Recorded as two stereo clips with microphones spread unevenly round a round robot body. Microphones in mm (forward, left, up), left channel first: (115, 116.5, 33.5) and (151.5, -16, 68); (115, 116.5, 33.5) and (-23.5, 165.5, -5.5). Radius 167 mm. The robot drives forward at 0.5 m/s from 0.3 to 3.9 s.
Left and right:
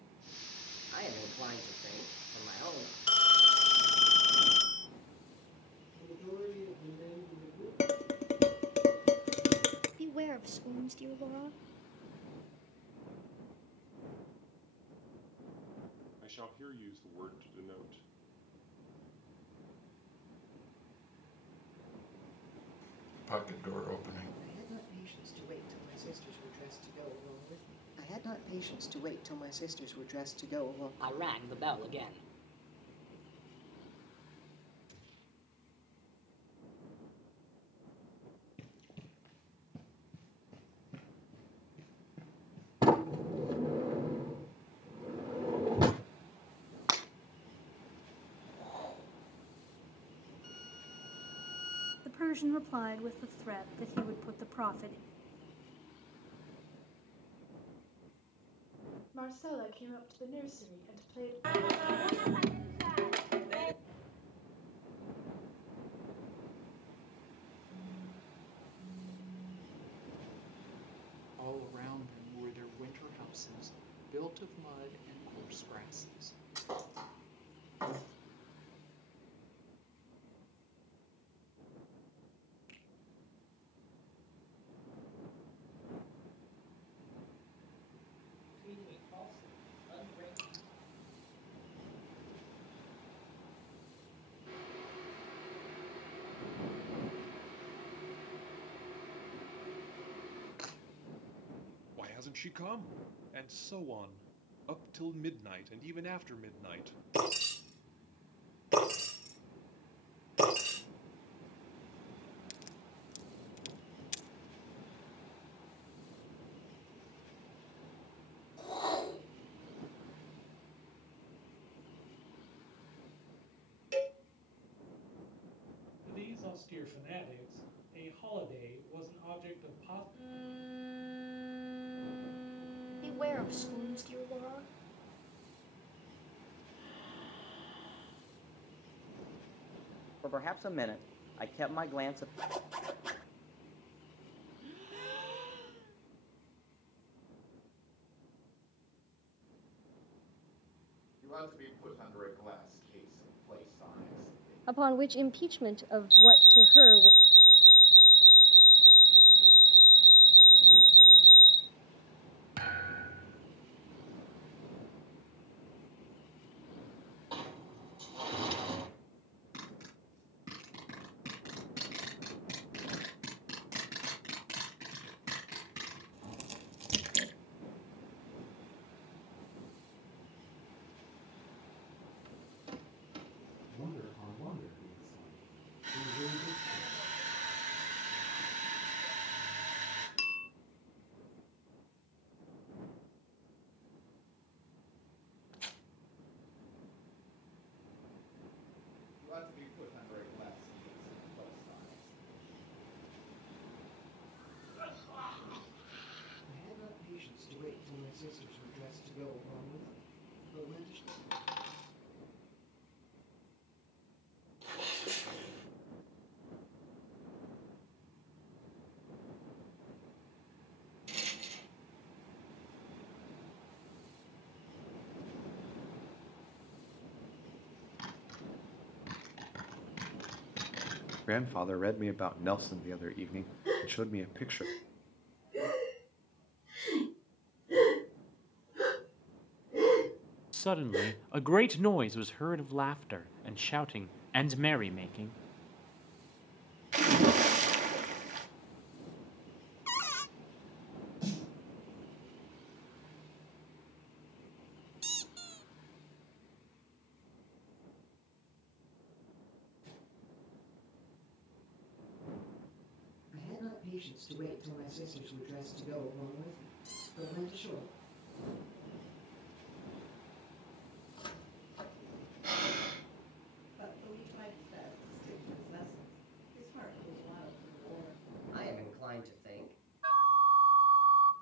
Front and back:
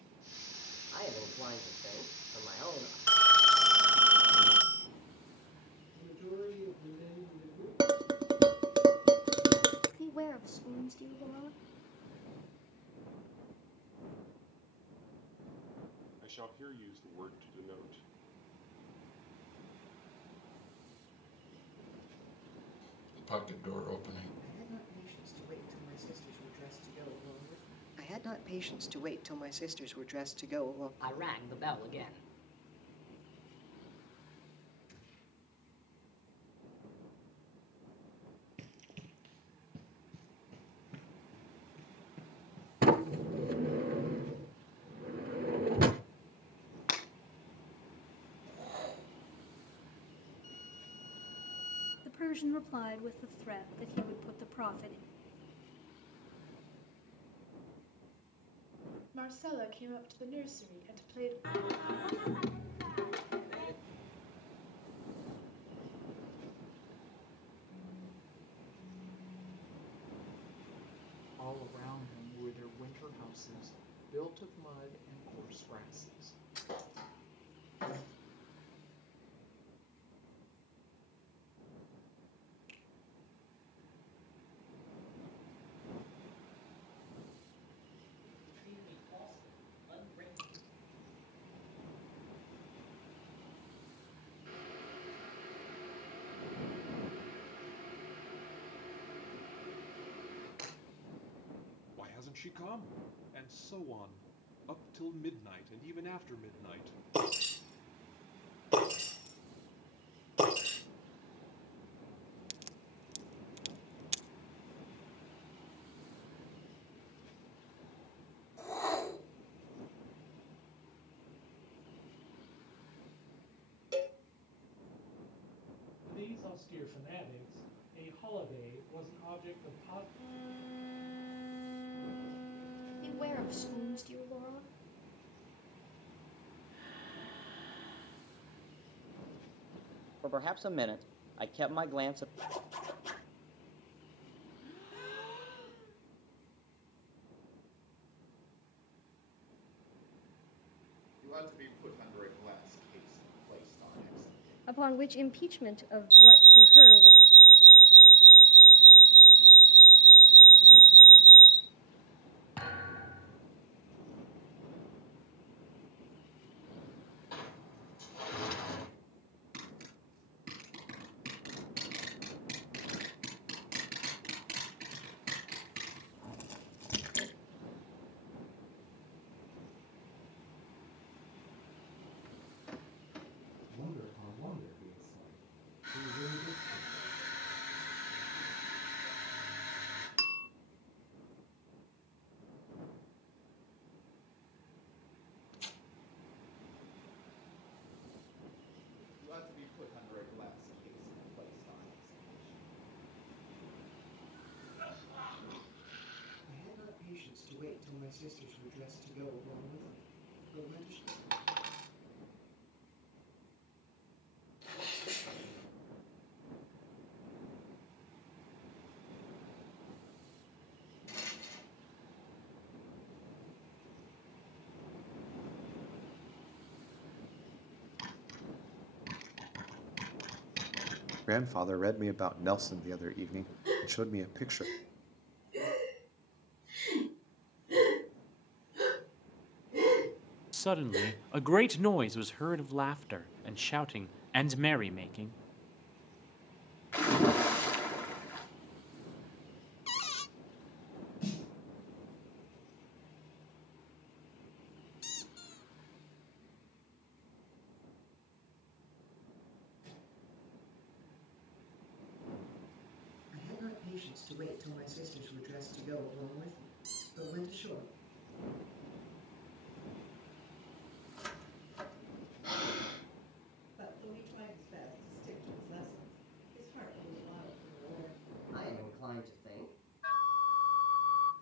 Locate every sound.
0.9 s a man speaking: 85° right, 2 m; by 3.0 s 115° right, 2 m
3.1 s a phone ringing: 60° left, 1.1 m; by 4.9 s 85° left, 0.9 m
6.0 s a woman speaking: 175° right, 8.5 m
7.8 s dishes clattering: 105° left, 0.6 m
10.0 s a woman speaking: 100° right, 0.8 m
16.2 s a man speaking: 145° right, 1.4 m
22.8 s a sliding door: 35° left, 1.4 m
24.4 s a man speaking: 65° right, 6 m
28.0 s a man speaking: 90° left, 1.5 m
31.0 s a man speaking: 25° right, 1.6 m
34.9 s a gunshot: 25° right, 7.5 m
38.6 s running footsteps: 160° left, 0.7 m; by 42.7 s 140° right, 3 m
42.8 s a sliding door: 150° right, 0.5 m
46.9 s breaking glass: 15° right, 2.5 m
48.5 s a whoosh: straight behind, 0.6 m
50.4 s a violin: 20° left, 2.5 m
52.0 s a woman speaking: 5° left, 1.7 m
54.0 s a guitar: straight ahead, 2 m
59.1 s a woman speaking: 175° left, 2.5 m
61.4 s singing: 65° right, 0.5 m
63.8 s an explosion: 175° left, 6 m
67.7 s a phone buzzing: 75° right, 1.8 m
71.4 s a woman speaking: 80° right, 1.5 m
76.5 s a thud: 5° right, 3.5 m
82.7 s a finger snap: 155° right, 2.5 m
88.4 s a man speaking: 170° right, 9 m
90.4 s dripping: 105° right, 0.7 m
94.5 s boiling: 145° right, 7.5 m
100.6 s breaking glass: 160° right, 8 m
102.0 s a man speaking: 75° right, 0.9 m
107.1 s breaking glass: 125° right, 7.5 m
112.5 s a crack: 120° left, 0.8 m
118.6 s a whoosh: 55° left, 1.6 m
123.9 s a cowbell: 120° right, 1.0 m
126.1 s a man speaking: 85° right, 4 m
130.1 s a violin: 5° left, 4 m
133.0 s a woman speaking: 5° left, 3.5 m
136.7 s breathing: 175° left, 4.5 m
140.2 s a man speaking: 155° left, 0.6 m
142.4 s a zipper: 10° left, 5.5 m
144.6 s a gasp: 55° right, 1.8 m
151.2 s a man speaking: 170° right, 4 m
154.7 s a woman speaking: 10° right, 0.7 m
156.1 s a fire alarm: 120° left, 2.0 m
162.6 s a thud: 105° right, 1.4 m
167.3 s a sliding door: 25° right, 8 m
169.5 s tapping: 155° right, 9.5 m
176.1 s a crack: 110° right, 1.2 m
182.2 s a rattle: 120° right, 0.9 m
183.7 s a man speaking: straight behind, 8 m
185.8 s crushing: 50° right, 3 m
190.2 s a bell: 90° left, 1.1 m
195.5 s tearing paper: 25° left, 2 m
199.2 s a man speaking: 125° right, 4.5 m
204.3 s a cough: 170° right, 9.5 m
206.5 s a man speaking: 175° right, 9 m
211.1 s a dropped coin: 150° left, 2 m
214.6 s a sneeze: 35° right, 3 m
221.1 s a rattle: 105° right, 1.0 m
228.0 s tapping: 175° right, 7.5 m
231.3 s a man speaking: 150° left, 0.7 m
233.7 s a gasp: 175° right, 7 m
240.5 s a man speaking: 105° left, 0.5 m
246.9 s a splash: 110° right, 0.8 m
249.9 s a cupboard door: 25° left, 0.5 m
251.2 s a snare drum: 10° right, 5 m
255.0 s a squeak: 25° right, 0.6 m
259.8 s a microwave: 140° right, 7.5 m
263.3 s a man speaking: 175° right, 8.5 m
266.8 s a squeak: 175° left, 4 m
271.0 s a cupboard door: 80° left, 1.4 m
272.4 s breathing: 80° right, 3 m
273.8 s a woman speaking: 135° right, 7 m
278.5 s a man speaking: 85° right, 3.5 m
280.0 s a flute: 25° right, 1.5 m